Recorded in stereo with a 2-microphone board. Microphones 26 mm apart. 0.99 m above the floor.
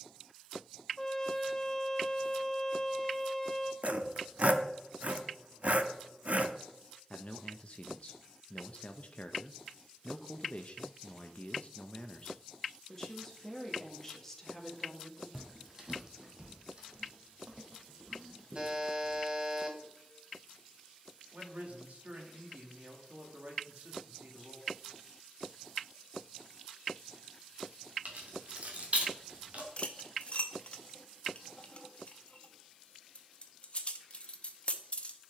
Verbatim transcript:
Have no antecedents, no established characters, no cultivation, no ideas, no manners. But she was very anxious to have it done with them. When risen, stir an medium meal till of the right consistency to roll.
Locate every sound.
1.0 s a trumpet: 15° left (ahead or behind), 0.6 m
3.8 s sawing: 55° right (ahead or behind), 0.6 m
7.1 s a man speaking: 45° left (ahead or behind), 0.6 m
12.9 s a woman speaking: 15° left (ahead or behind), 1.7 m
15.3 s footsteps: 10° right (ahead or behind), 1.1 m; by 19.2 s 45° right (ahead or behind), 3 m
18.6 s a buzzer: 35° right (ahead or behind), 1.5 m
21.3 s a man speaking: 60° right (ahead or behind), 2 m
28.1 s keys jangling: 55° right (ahead or behind), 1.8 m
29.8 s cutlery clinking: 40° left (ahead or behind), 0.8 m